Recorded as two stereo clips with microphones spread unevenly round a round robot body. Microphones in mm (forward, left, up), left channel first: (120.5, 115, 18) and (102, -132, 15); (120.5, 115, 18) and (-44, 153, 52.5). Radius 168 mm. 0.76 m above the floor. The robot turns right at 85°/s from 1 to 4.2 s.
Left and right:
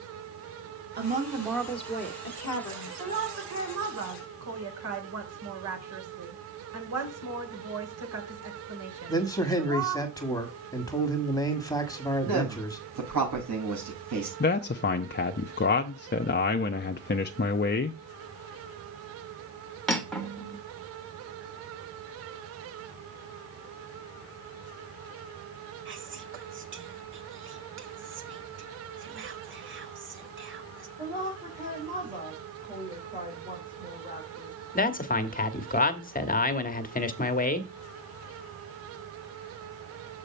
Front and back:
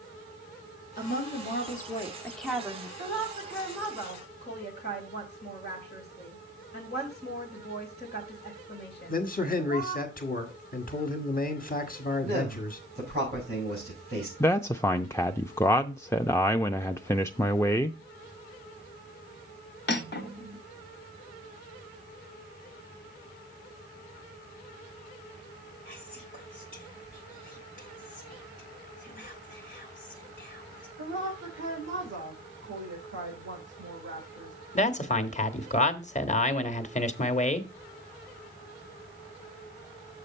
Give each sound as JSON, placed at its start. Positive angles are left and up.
{"t": 1.0, "sound": "a woman speaking", "azimuth_deg": -50, "distance_m": 2.5}
{"t": 3.0, "sound": "a woman speaking", "azimuth_deg": 180, "distance_m": 2.5}
{"t": 9.1, "sound": "a man speaking", "azimuth_deg": 5, "distance_m": 1.6}
{"t": 12.2, "sound": "a man speaking", "azimuth_deg": -120, "distance_m": 5.5}
{"t": 14.4, "sound": "a man speaking", "azimuth_deg": 50, "distance_m": 0.6}
{"t": 19.9, "sound": "cutlery clinking", "azimuth_deg": 0, "distance_m": 1.3}
{"t": 25.9, "sound": "whispering", "azimuth_deg": -55, "distance_m": 1.5}
{"t": 31.0, "sound": "a woman speaking", "azimuth_deg": -170, "distance_m": 3.5}
{"t": 34.8, "sound": "a man speaking", "azimuth_deg": 30, "distance_m": 1.3}